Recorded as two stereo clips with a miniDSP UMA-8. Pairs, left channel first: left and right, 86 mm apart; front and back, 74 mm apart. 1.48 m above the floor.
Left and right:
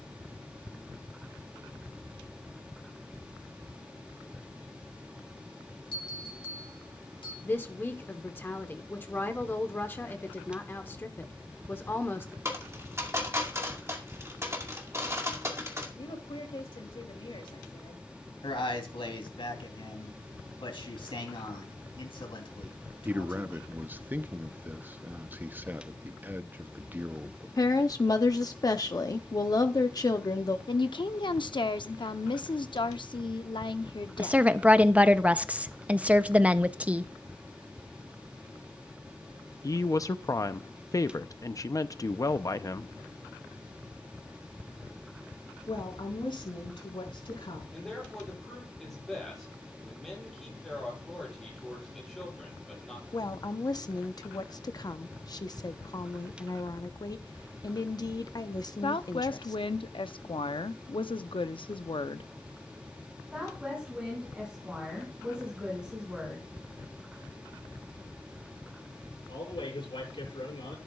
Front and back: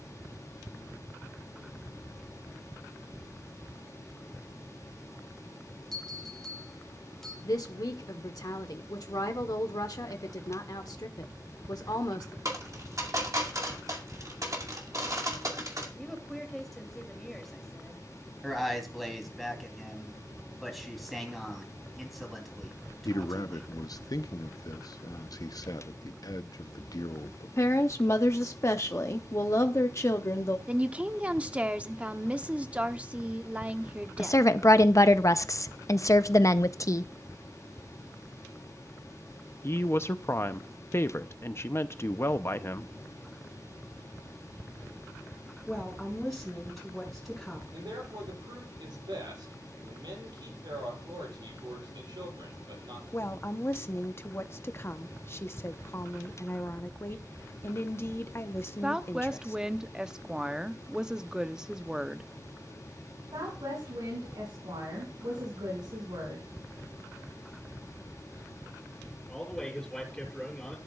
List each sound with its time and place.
5.9 s a bell: 85° left, 2.5 m
7.4 s a woman speaking: 25° left, 1.0 m
12.4 s a dropped coin: 145° right, 2 m
16.0 s a woman speaking: 85° left, 3 m
18.4 s a man speaking: 90° left, 3 m
23.1 s a man speaking: 25° right, 0.7 m
27.6 s a woman speaking: 45° left, 0.6 m
30.7 s a woman speaking: 110° left, 0.7 m
34.2 s a woman speaking: 20° right, 0.6 m
39.6 s a woman speaking: 45° left, 0.6 m
45.7 s a woman speaking: 90° left, 5.5 m
47.7 s a man speaking: 175° left, 9.5 m
53.1 s a woman speaking: 50° left, 0.8 m
58.8 s a woman speaking: 100° left, 0.6 m
63.3 s a woman speaking: 170° right, 5.5 m
69.3 s a man speaking: 85° left, 6.5 m